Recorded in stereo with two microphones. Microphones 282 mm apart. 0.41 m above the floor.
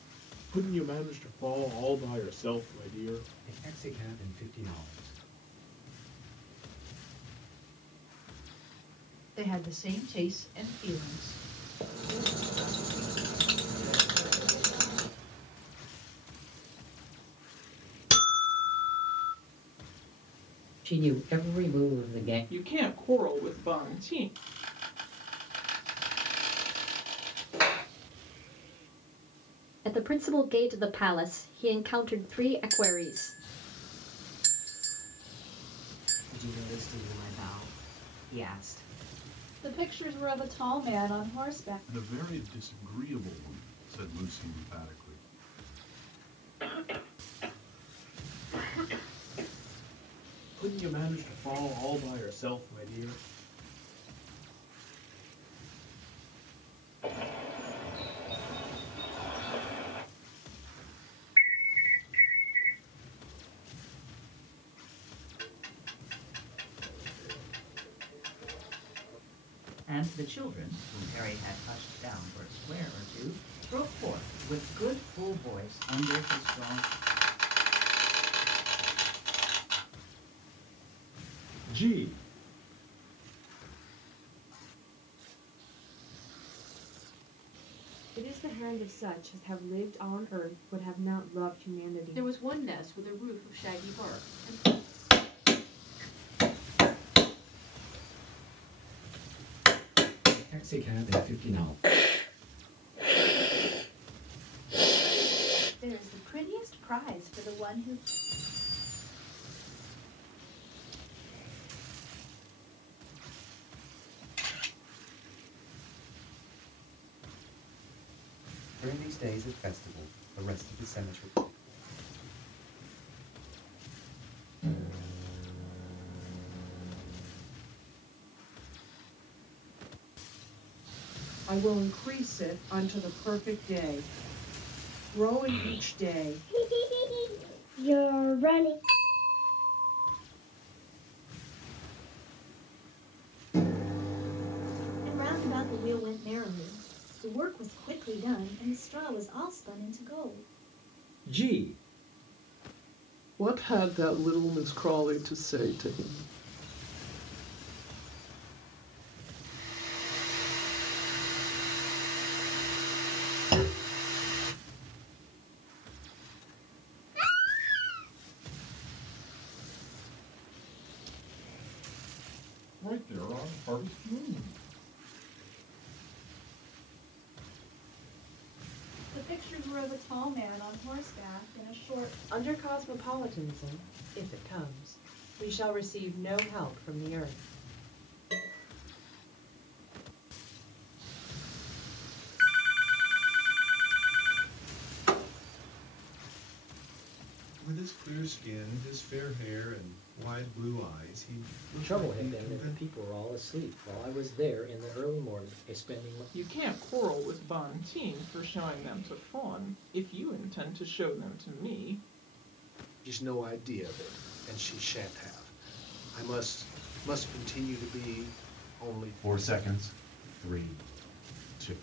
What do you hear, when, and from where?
0.5 s a man speaking: 25° left (ahead or behind), 3 m
3.5 s a man speaking: 5° left (ahead or behind), 3 m
9.4 s a woman speaking: 5° right (ahead or behind), 2.5 m
11.8 s writing: 20° right (ahead or behind), 1.1 m
18.1 s a buzzer: 30° left (ahead or behind), 1.5 m
20.9 s a man speaking: 25° right (ahead or behind), 1.5 m
22.5 s a woman speaking: 30° right (ahead or behind), 1.4 m
24.4 s a squeak: 30° right (ahead or behind), 1.9 m
27.5 s a clap: 5° right (ahead or behind), 3 m
29.9 s a woman speaking: 5° right (ahead or behind), 0.8 m
32.7 s a bell: 40° right (ahead or behind), 1.6 m
36.3 s a man speaking: 5° right (ahead or behind), 3 m
39.6 s a woman speaking: 15° right (ahead or behind), 1.4 m
41.9 s a man speaking: 5° right (ahead or behind), 3 m
46.6 s a cough: centre (ahead or behind), 1.6 m
50.6 s a man speaking: 15° left (ahead or behind), 2.5 m
57.0 s a bird: 5° left (ahead or behind), 1.6 m
61.4 s an alarm: 15° right (ahead or behind), 1.6 m
65.4 s ticking: 10° left (ahead or behind), 3 m
69.9 s a man speaking: 45° right (ahead or behind), 2 m
75.8 s a squeak: 75° right (ahead or behind), 1.0 m
81.7 s a man speaking: 15° right (ahead or behind), 1.1 m
88.2 s a woman speaking: 25° right (ahead or behind), 0.8 m
92.2 s a woman speaking: 15° left (ahead or behind), 3 m
94.7 s hammering: 5° left (ahead or behind), 3.5 m
100.3 s a man speaking: 35° right (ahead or behind), 1.7 m
101.8 s a hiss: 15° left (ahead or behind), 0.6 m
105.8 s a woman speaking: 5° right (ahead or behind), 1.8 m
108.1 s a clink: 5° left (ahead or behind), 3 m
114.4 s a camera shutter: 5° left (ahead or behind), 3 m
118.8 s a man speaking: 35° right (ahead or behind), 2 m
121.4 s a pop: 5° right (ahead or behind), 1.4 m
124.6 s a microwave: 20° left (ahead or behind), 2 m
131.5 s a woman speaking: 5° left (ahead or behind), 2 m
135.5 s a child speaking: 25° left (ahead or behind), 0.7 m
138.8 s a bell: 40° right (ahead or behind), 2 m
143.5 s a microwave: 10° left (ahead or behind), 0.6 m
145.1 s a woman speaking: 20° right (ahead or behind), 2.0 m
151.3 s a man speaking: 25° right (ahead or behind), 0.8 m
153.4 s a woman speaking: 10° right (ahead or behind), 0.8 m
159.4 s a hair dryer: 15° left (ahead or behind), 3.5 m
163.5 s a clunk: 20° right (ahead or behind), 0.7 m
167.2 s a baby crying: 30° right (ahead or behind), 1.7 m
172.8 s a man speaking: 20° left (ahead or behind), 3 m
179.1 s a woman speaking: 10° left (ahead or behind), 2.5 m
182.3 s a woman speaking: 20° left (ahead or behind), 0.9 m
186.4 s a finger snap: 15° left (ahead or behind), 0.6 m
188.3 s a piano: 25° right (ahead or behind), 1.8 m
192.4 s a phone ringing: centre (ahead or behind), 1.0 m
195.1 s a thud: 75° right (ahead or behind), 0.9 m
197.6 s a man speaking: 40° right (ahead or behind), 1.7 m
201.7 s a man speaking: 5° right (ahead or behind), 0.8 m
206.3 s a woman speaking: 20° right (ahead or behind), 1.0 m
213.1 s a man speaking: centre (ahead or behind), 0.9 m
219.2 s a man speaking: 15° left (ahead or behind), 2.5 m